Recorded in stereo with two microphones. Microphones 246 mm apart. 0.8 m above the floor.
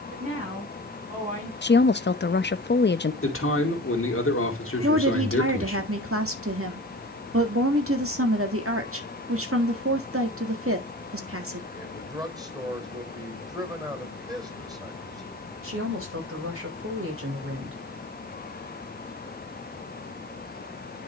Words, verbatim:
Now? Oh, I... She almost felt the rush of foliage and... The time when the other officers Nor did he tire to have me clasped to him, but bore me to the summit of the arch, which from the fourth dike to the fifth was passing. And the drugstores will be driven out of business, I presume. She almost felt the rush of foliage in the wind.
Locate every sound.
0.1 s a woman speaking: 30° right (ahead or behind), 7 m
1.6 s a woman speaking: 45° left (ahead or behind), 0.5 m
3.2 s a man speaking: 60° left (ahead or behind), 2.5 m
4.8 s a woman speaking: 65° right (ahead or behind), 1.7 m
11.7 s a man speaking: 15° right (ahead or behind), 3.5 m
15.6 s a woman speaking: 60° right (ahead or behind), 4.5 m